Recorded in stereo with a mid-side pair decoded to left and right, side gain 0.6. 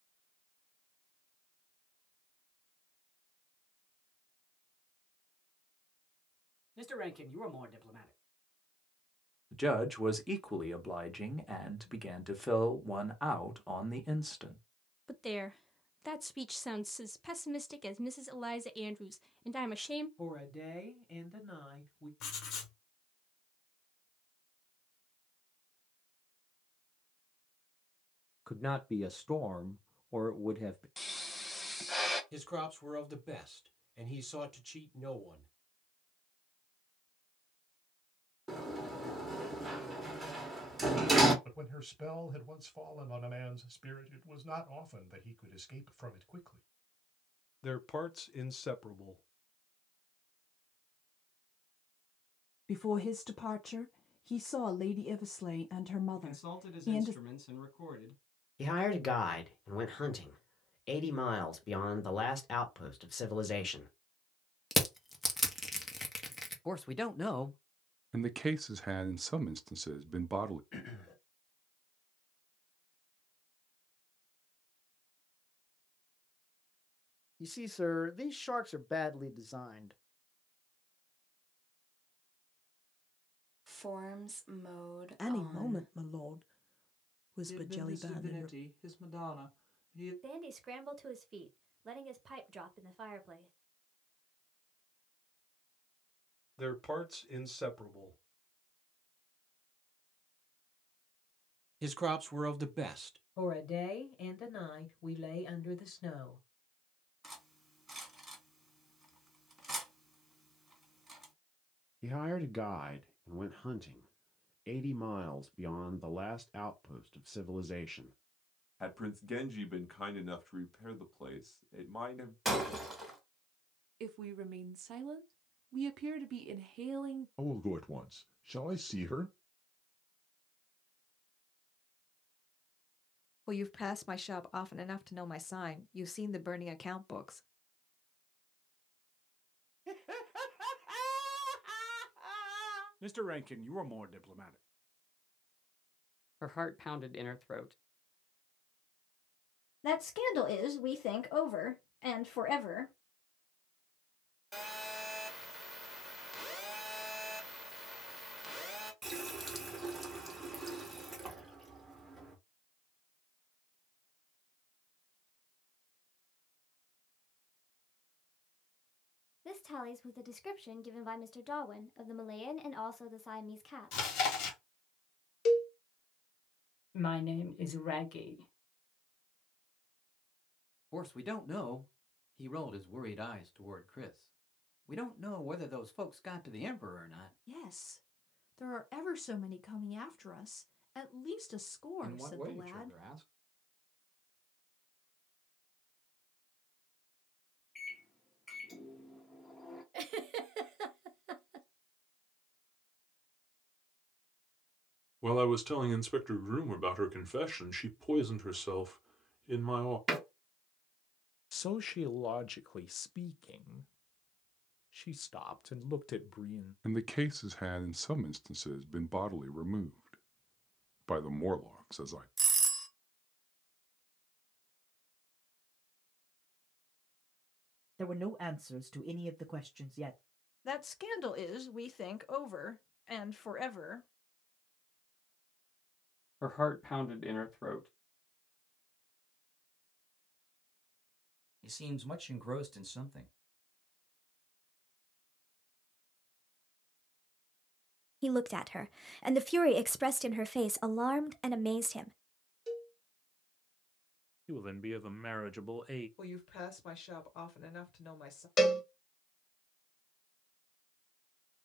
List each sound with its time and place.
6.8 s a man speaking: straight ahead, 1.5 m
9.5 s a man speaking: 5° left, 1.2 m
15.1 s a woman speaking: 5° left, 0.7 m
20.2 s a woman speaking: 5° left, 1.4 m
22.2 s writing: 60° left, 1.4 m
28.5 s a man speaking: 5° left, 0.5 m
31.0 s a pop: 10° left, 0.6 m
32.3 s a man speaking: 5° right, 1.4 m
38.5 s a sliding door: 15° right, 1.2 m
41.5 s a man speaking: 10° right, 1.6 m
47.6 s a man speaking: 40° left, 0.5 m
52.7 s a woman speaking: 35° left, 0.6 m
56.1 s a man speaking: 65° left, 1.7 m
58.6 s a man speaking: 40° left, 1.3 m
64.7 s crushing: 10° left, 1.0 m
66.7 s a man speaking: 10° left, 0.5 m
68.1 s a man speaking: 25° right, 0.6 m
70.7 s throat clearing: 40° left, 1.3 m
77.4 s a man speaking: 15° left, 0.6 m
83.7 s a woman speaking: 15° right, 1.2 m
85.2 s a woman speaking: 15° left, 0.6 m
87.5 s a woman speaking: 5° left, 1.3 m
90.2 s a woman speaking: 35° right, 1.1 m
96.6 s a man speaking: straight ahead, 1.5 m
101.8 s a man speaking: 20° right, 0.8 m
103.4 s a woman speaking: 60° left, 1.5 m
107.2 s cutlery clinking: 10° right, 1.8 m
112.0 s a man speaking: straight ahead, 0.5 m
118.8 s a man speaking: 15° left, 1.4 m
122.5 s breaking glass: 5° right, 1.6 m
124.0 s a woman speaking: 55° right, 0.7 m
127.4 s a man speaking: straight ahead, 0.6 m
133.5 s a woman speaking: 25° left, 0.6 m
139.9 s laughter: 15° right, 1.1 m
143.0 s a man speaking: 5° right, 0.7 m
146.4 s a man speaking: 30° left, 0.6 m
149.8 s a woman speaking: 70° left, 0.6 m
154.5 s a phone buzzing: 5° left, 1.3 m
159.0 s a running tap: 15° right, 1.2 m
169.4 s a woman speaking: 30° left, 1.0 m
173.9 s chewing: 70° left, 1.4 m
175.4 s a cowbell: 55° left, 0.5 m
176.9 s a woman speaking: 65° left, 1.5 m
180.9 s a man speaking: 20° left, 1.0 m
187.5 s a woman speaking: 35° left, 0.7 m
192.0 s a man speaking: 25° right, 1.1 m
197.8 s a microwave: 15° left, 1.1 m
199.9 s a giggle: 60° right, 0.6 m
205.2 s a man speaking: 10° right, 1.3 m
210.1 s a door slam: 20° right, 1.0 m
211.5 s a man speaking: 45° left, 0.6 m
216.8 s a man speaking: 5° right, 0.6 m
222.4 s a doorbell: 15° right, 0.6 m
228.0 s a man speaking: 15° right, 0.7 m
230.7 s a woman speaking: 40° left, 0.7 m
236.4 s a man speaking: 25° left, 1.0 m
241.6 s a man speaking: 10° right, 1.7 m
248.2 s a woman speaking: 5° right, 0.5 m
252.7 s a cowbell: 20° right, 1.1 m
254.5 s a man speaking: 5° right, 0.5 m
256.2 s a woman speaking: 60° left, 1.5 m
258.6 s a cowbell: 30° left, 1.3 m